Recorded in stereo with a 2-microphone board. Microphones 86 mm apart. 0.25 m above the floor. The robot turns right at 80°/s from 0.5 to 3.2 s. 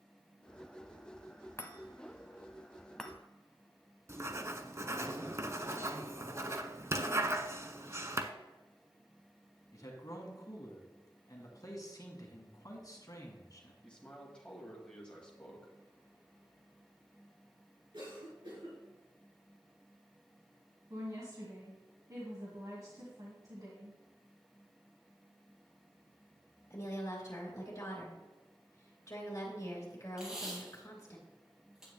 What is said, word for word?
It had grown cooler, and the place seemed to him quite strange. He smiled tolerantly as I spoke. Born yesterday, it was obliged to fight today. Amelia loved her like a daughter. During eleven years, the girl had been constant.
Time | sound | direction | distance
1.6 | a chime | 35° left (ahead or behind) | 1.0 m
4.1 | writing | 35° right (ahead or behind) | 0.6 m
9.7 | a man speaking | 45° left (ahead or behind) | 1.8 m
13.8 | a man speaking | 10° left (ahead or behind) | 1.6 m
17.9 | a cough | 65° right (ahead or behind) | 3 m
20.9 | a woman speaking | 50° right (ahead or behind) | 1.8 m
26.7 | a woman speaking | 35° left (ahead or behind) | 3 m
30.2 | tape being pulled | 5° right (ahead or behind) | 4 m